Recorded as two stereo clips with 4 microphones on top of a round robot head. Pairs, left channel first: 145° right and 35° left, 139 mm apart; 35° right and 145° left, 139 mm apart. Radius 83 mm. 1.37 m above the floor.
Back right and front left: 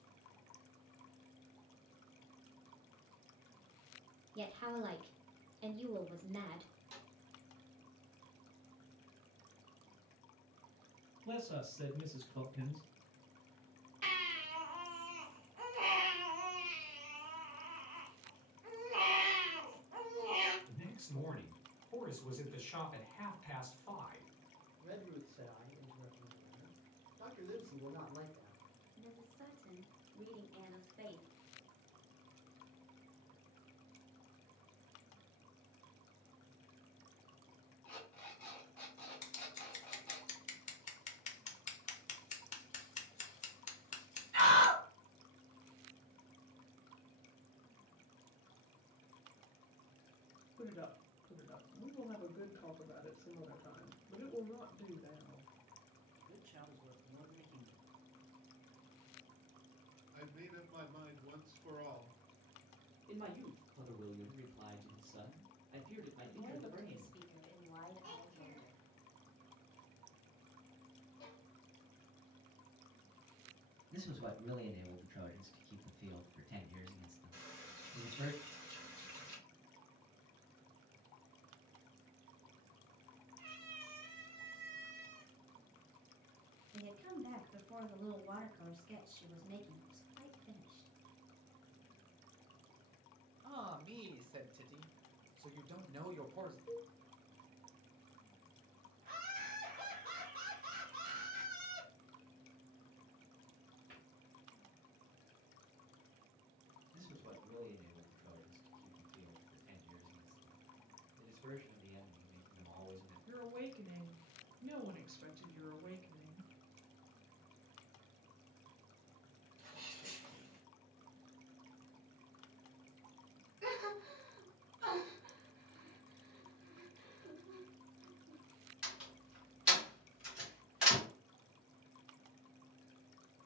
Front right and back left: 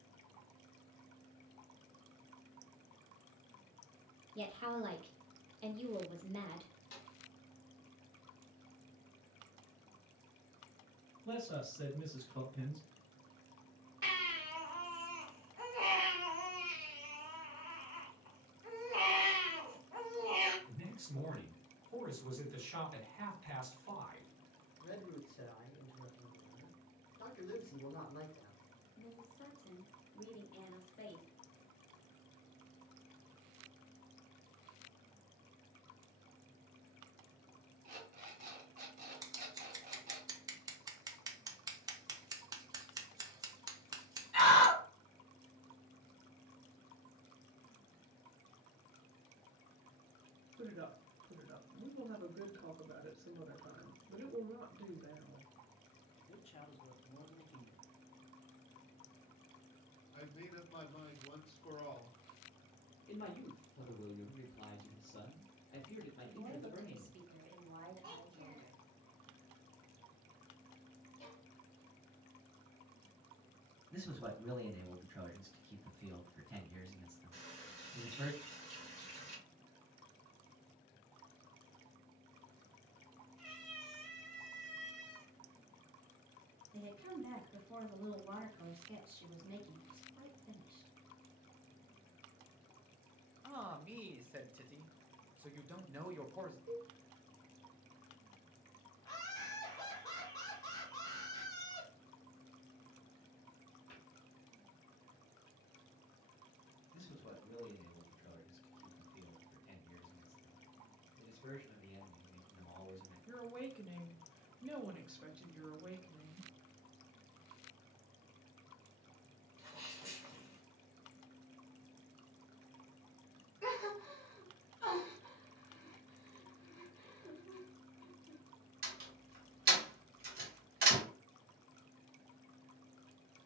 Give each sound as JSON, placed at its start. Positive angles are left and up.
{"t": 4.3, "sound": "a woman speaking", "azimuth_deg": 90, "distance_m": 0.8}
{"t": 6.9, "sound": "a snare drum", "azimuth_deg": -10, "distance_m": 0.7}
{"t": 11.2, "sound": "a man speaking", "azimuth_deg": 75, "distance_m": 1.5}
{"t": 14.0, "sound": "a baby crying", "azimuth_deg": 75, "distance_m": 1.4}
{"t": 20.7, "sound": "a man speaking", "azimuth_deg": 135, "distance_m": 1.3}
{"t": 24.8, "sound": "a man speaking", "azimuth_deg": -5, "distance_m": 0.9}
{"t": 29.0, "sound": "a woman speaking", "azimuth_deg": 5, "distance_m": 0.9}
{"t": 37.9, "sound": "an alarm clock", "azimuth_deg": 140, "distance_m": 0.5}
{"t": 39.2, "sound": "scissors", "azimuth_deg": -155, "distance_m": 0.6}
{"t": 44.3, "sound": "a scream", "azimuth_deg": 75, "distance_m": 1.5}
{"t": 50.6, "sound": "a woman speaking", "azimuth_deg": 145, "distance_m": 0.8}
{"t": 56.2, "sound": "a man speaking", "azimuth_deg": 5, "distance_m": 0.7}
{"t": 60.1, "sound": "a man speaking", "azimuth_deg": 10, "distance_m": 0.8}
{"t": 63.1, "sound": "a man speaking", "azimuth_deg": -5, "distance_m": 0.7}
{"t": 66.2, "sound": "a woman speaking", "azimuth_deg": 160, "distance_m": 0.8}
{"t": 68.0, "sound": "a child speaking", "azimuth_deg": 80, "distance_m": 1.0}
{"t": 71.2, "sound": "a violin", "azimuth_deg": -80, "distance_m": 0.6}
{"t": 73.9, "sound": "a man speaking", "azimuth_deg": 70, "distance_m": 1.5}
{"t": 77.3, "sound": "a running tap", "azimuth_deg": 100, "distance_m": 1.3}
{"t": 83.4, "sound": "a cat meowing", "azimuth_deg": 55, "distance_m": 1.2}
{"t": 86.7, "sound": "a woman speaking", "azimuth_deg": 65, "distance_m": 1.5}
{"t": 93.4, "sound": "a man speaking", "azimuth_deg": 70, "distance_m": 0.5}
{"t": 96.7, "sound": "a cowbell", "azimuth_deg": 150, "distance_m": 0.7}
{"t": 99.0, "sound": "laughter", "azimuth_deg": 30, "distance_m": 0.9}
{"t": 103.9, "sound": "a cupboard door", "azimuth_deg": 5, "distance_m": 1.1}
{"t": 106.9, "sound": "a man speaking", "azimuth_deg": 5, "distance_m": 1.1}
{"t": 113.3, "sound": "a woman speaking", "azimuth_deg": 60, "distance_m": 0.7}
{"t": 119.6, "sound": "a sneeze", "azimuth_deg": 75, "distance_m": 1.4}
{"t": 123.6, "sound": "a gasp", "azimuth_deg": 40, "distance_m": 0.9}
{"t": 128.8, "sound": "a door slam", "azimuth_deg": 120, "distance_m": 1.0}